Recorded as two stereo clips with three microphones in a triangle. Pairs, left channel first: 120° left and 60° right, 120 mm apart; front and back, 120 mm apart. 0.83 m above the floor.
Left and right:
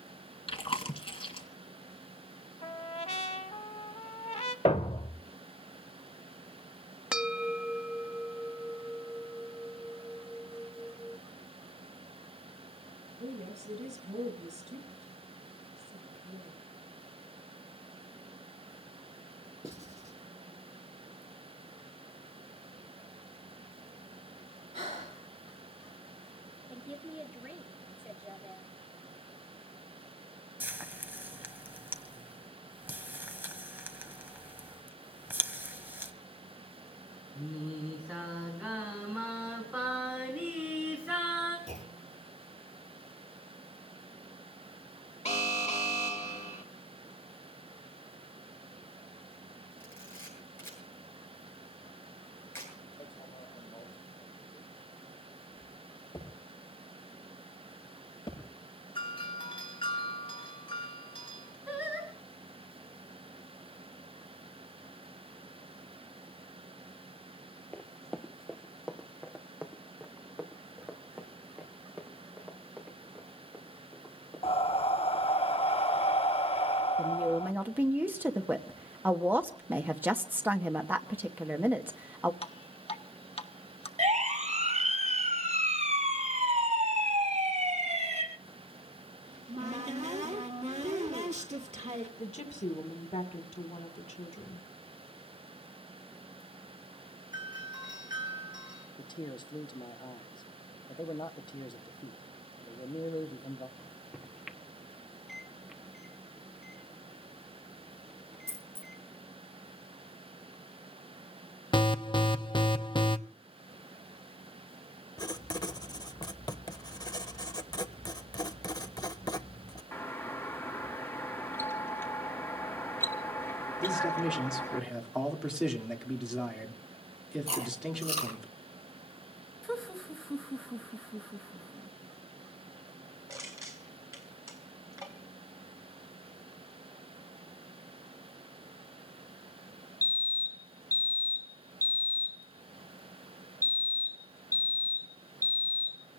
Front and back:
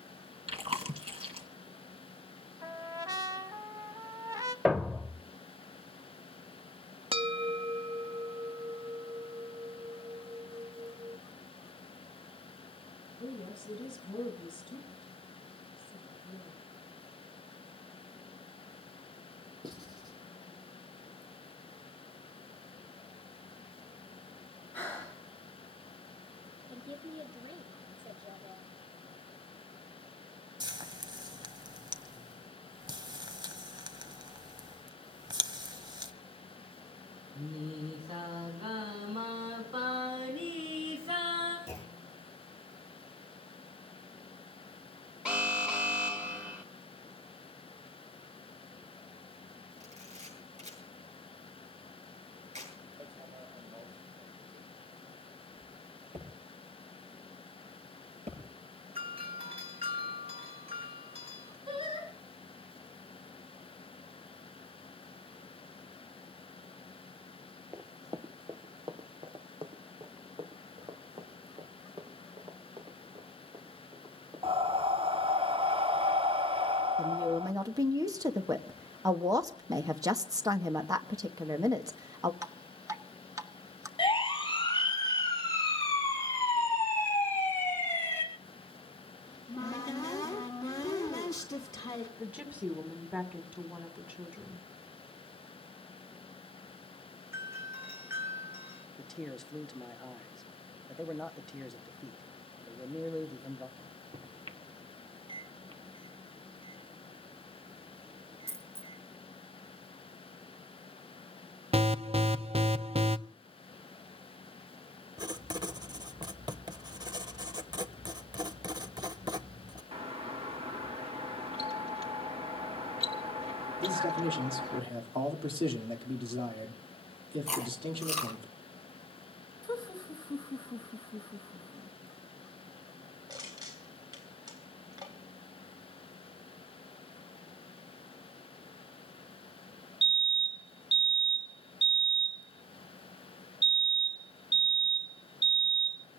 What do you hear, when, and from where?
0.5 s chewing: 155° left, 2 m
2.6 s a trumpet: 130° left, 1.1 m
4.7 s a thud: 95° left, 1.3 m
7.1 s a bell: 140° right, 0.5 m
13.2 s a woman speaking: 45° right, 7 m
19.6 s writing: 130° right, 6.5 m
24.7 s breathing: 75° right, 5.5 m
26.7 s a woman speaking: 135° right, 2.5 m
30.6 s frying: 135° right, 1.2 m
37.4 s singing: 135° right, 7.5 m
41.7 s a clunk: 70° right, 9 m
45.2 s an alarm: 100° left, 1.3 m
49.8 s a camera shutter: 170° right, 8.5 m
53.0 s hammering: 175° left, 8.5 m
59.0 s a doorbell: 155° left, 3 m
61.7 s singing: 135° right, 9 m
67.7 s running footsteps: straight behind, 0.8 m; by 75.3 s 135° right, 7.5 m
74.4 s breathing: 145° left, 0.6 m
77.0 s a woman speaking: 130° right, 1.2 m
82.4 s dripping: 125° left, 0.9 m
84.0 s a siren: 45° right, 7 m; by 88.2 s 75° right, 10 m
89.3 s a cupboard door: 60° right, 2.5 m
92.2 s a woman speaking: 105° left, 2.0 m
97.3 s a doorbell: 110° right, 8 m
99.0 s a man speaking: 85° left, 0.9 m
103.8 s a microwave: 145° right, 1.2 m
108.5 s a dropped coin: 120° right, 1.0 m
111.7 s an alarm: 160° left, 0.7 m
115.2 s writing: 155° left, 0.6 m
119.9 s a doorbell: 175° right, 1.9 m
123.8 s a man speaking: 145° right, 2.5 m
127.5 s chewing: 85° right, 10 m
129.6 s laughter: 30° left, 1.3 m
133.3 s crushing: 125° right, 3.5 m
140.0 s a fire alarm: 100° left, 1.3 m